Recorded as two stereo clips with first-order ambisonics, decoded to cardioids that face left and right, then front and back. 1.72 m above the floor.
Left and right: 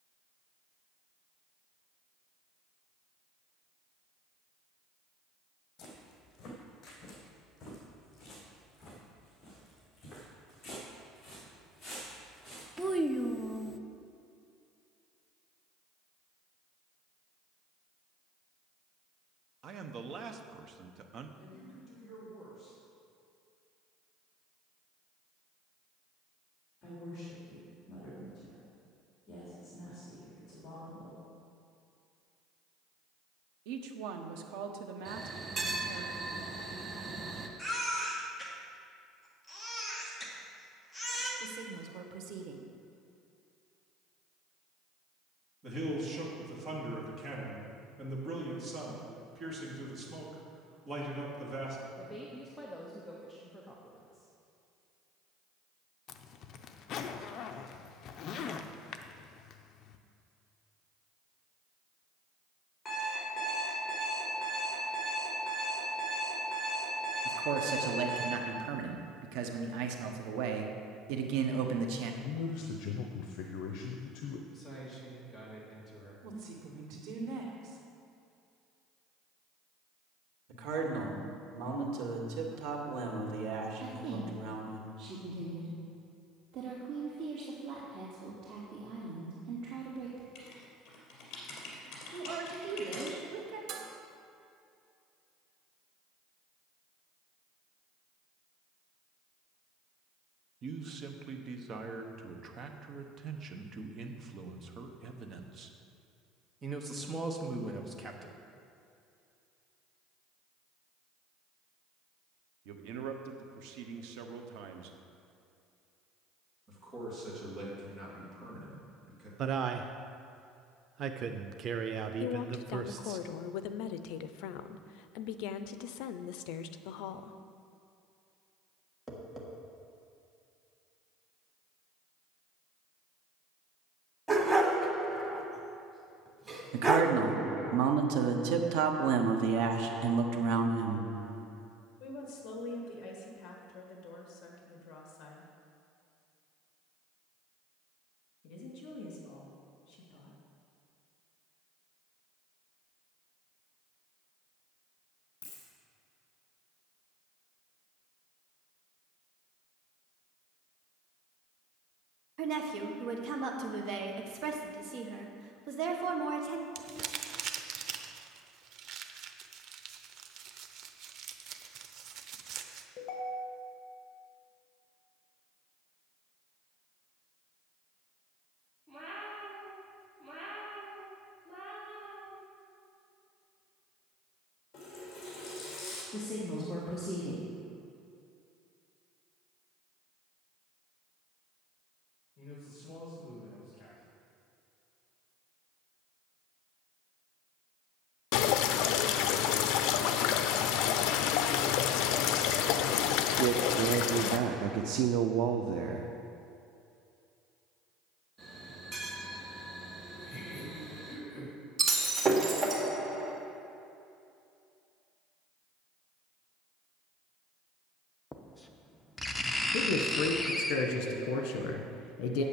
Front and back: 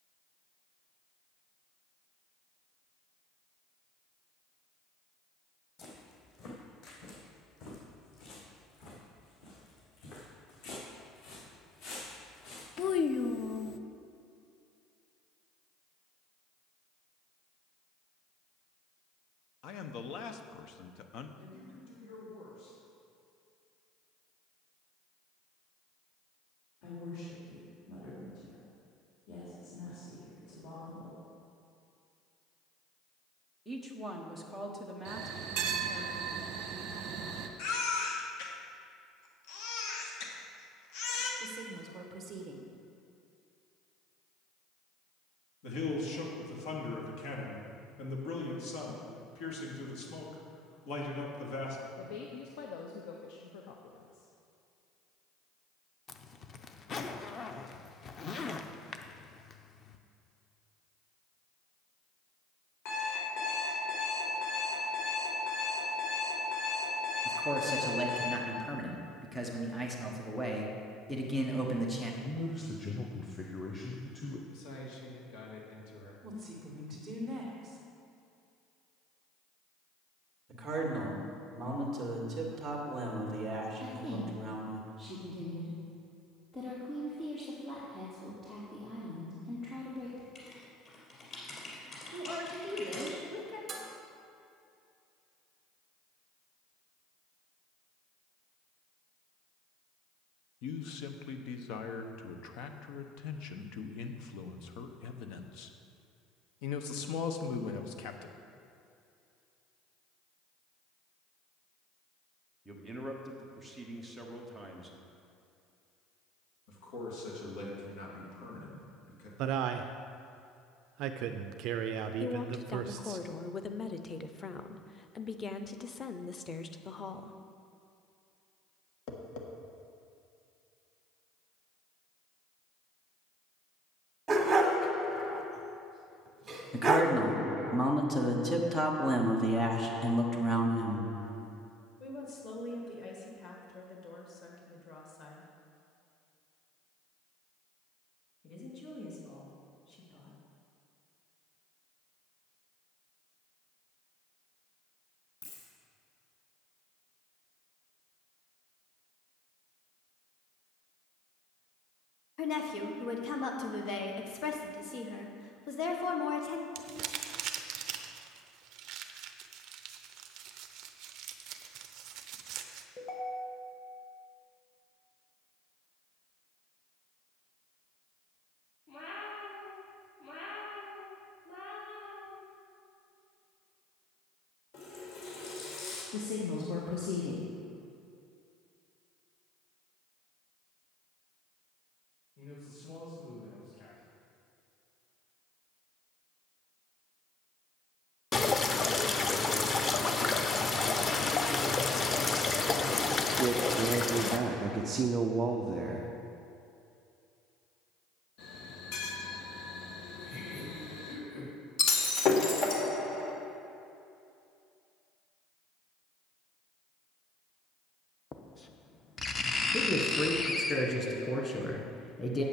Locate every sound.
5.8 s footsteps: 45° left, 3 m; by 12.7 s 15° left, 6.5 m
12.8 s a child speaking: 10° right, 0.6 m
19.6 s a man speaking: 35° right, 0.8 m
21.4 s a woman speaking: 5° left, 4.5 m
26.8 s a woman speaking: 35° left, 3.5 m
33.6 s a woman speaking: 90° right, 1.2 m
35.0 s a bell: 155° right, 1.0 m
37.6 s a baby crying: 5° left, 1.6 m
41.4 s a woman speaking: 115° right, 1.4 m
45.6 s a man speaking: 25° right, 2.5 m
52.0 s a woman speaking: 5° right, 0.9 m
56.1 s a zipper: 55° left, 0.6 m
62.9 s an alarm clock: 15° left, 3.5 m
67.2 s a man speaking: 90° right, 1.2 m
72.2 s a man speaking: 75° left, 0.8 m
74.5 s a man speaking: 5° left, 2.5 m
76.2 s a woman speaking: 100° right, 2 m
80.5 s a man speaking: 110° right, 2 m
83.8 s a woman speaking: 60° right, 3 m
90.3 s writing: 65° left, 3 m
92.1 s a woman speaking: 60° right, 3 m
93.7 s dishes clattering: 105° right, 1.5 m
100.6 s a man speaking: 30° right, 1.1 m
106.6 s a man speaking: 15° right, 1.2 m
112.7 s a man speaking: 90° right, 1.2 m
116.7 s a man speaking: 20° right, 3 m
119.4 s a man speaking: 145° right, 0.5 m
122.2 s a woman speaking: 70° left, 0.6 m
129.1 s tapping: 5° right, 1.3 m
134.3 s a dog barking: 155° right, 1.4 m
136.7 s a man speaking: 85° right, 1.2 m
142.0 s a woman speaking: 50° left, 1.5 m
148.4 s a woman speaking: 55° left, 3 m
155.4 s a dropped coin: 55° left, 4 m
162.4 s a woman speaking: 45° right, 1.6 m
166.8 s crumpling: 140° right, 0.7 m
173.0 s a ringtone: 55° left, 1.4 m
178.9 s a cat meowing: 10° right, 3.5 m
184.7 s a running tap: 35° left, 3.5 m
186.1 s a woman speaking: 15° left, 1.4 m
192.4 s a man speaking: 40° left, 2.5 m
198.3 s dripping: 75° left, 0.6 m
203.4 s a man speaking: 115° right, 0.5 m
208.4 s a bell: 20° right, 1.6 m
210.2 s laughter: 25° left, 3.5 m
211.8 s breaking glass: 30° right, 1.9 m
218.3 s writing: 20° left, 0.7 m
219.7 s a man speaking: 70° left, 1.5 m